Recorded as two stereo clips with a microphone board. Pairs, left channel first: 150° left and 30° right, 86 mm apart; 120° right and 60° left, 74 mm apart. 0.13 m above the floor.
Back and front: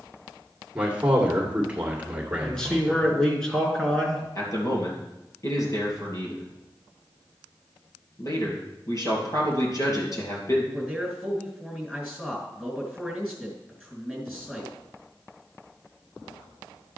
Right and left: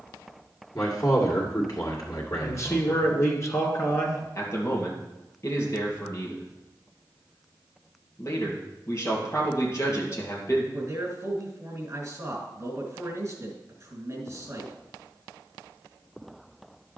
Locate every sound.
0.8 s a man speaking: 100° right, 2.5 m
2.4 s a man speaking: 135° right, 1.9 m
4.3 s a man speaking: 165° right, 3 m
10.7 s a man speaking: 70° left, 2.0 m